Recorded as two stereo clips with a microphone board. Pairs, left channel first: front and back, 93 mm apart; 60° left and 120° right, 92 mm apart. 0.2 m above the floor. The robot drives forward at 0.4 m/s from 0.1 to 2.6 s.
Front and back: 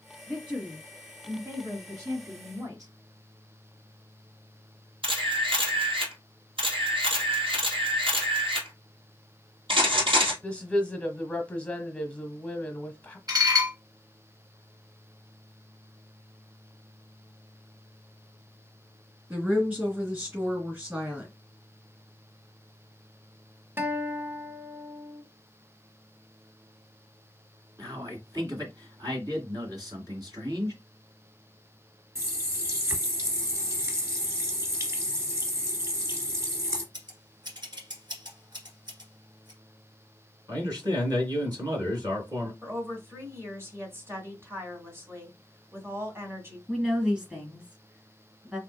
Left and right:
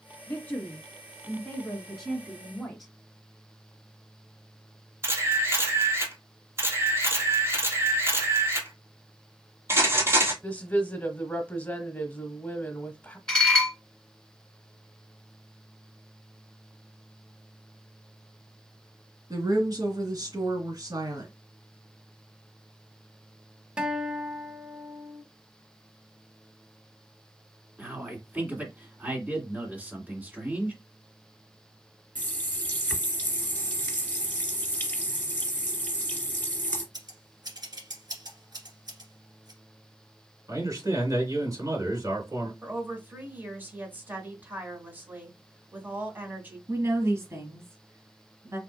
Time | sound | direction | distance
0.3 | a woman speaking | 100° left | 1.1 m
5.0 | a camera shutter | straight behind | 1.7 m
10.4 | a woman speaking | 45° left | 1.1 m
13.3 | dishes clattering | 140° left | 1.5 m
19.3 | a woman speaking | 115° right | 1.9 m
23.8 | a guitar | straight behind | 0.8 m
27.8 | a man speaking | 175° left | 2 m
32.1 | a running tap | 130° left | 1.8 m
36.9 | scissors | 150° right | 1.6 m
40.5 | a man speaking | 155° right | 2.5 m
42.6 | a woman speaking | 165° right | 1.7 m
46.7 | a woman speaking | 110° right | 1.7 m